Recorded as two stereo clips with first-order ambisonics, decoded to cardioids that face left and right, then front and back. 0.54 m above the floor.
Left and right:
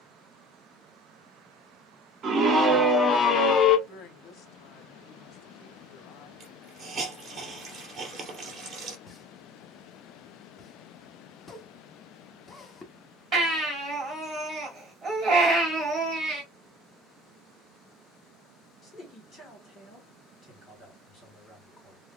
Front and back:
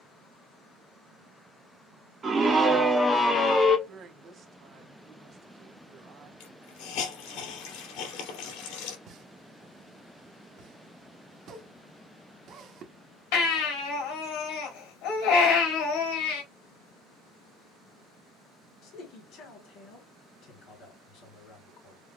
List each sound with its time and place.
2.2 s a scream: 130° right, 1.0 m; by 3.8 s 55° left, 1.2 m
3.9 s a woman speaking: 125° left, 1.2 m
6.4 s a hiss: 25° right, 3 m
9.1 s a pop: 155° left, 0.9 m
13.3 s a baby crying: 15° right, 3 m
18.8 s a man speaking: 25° left, 1.6 m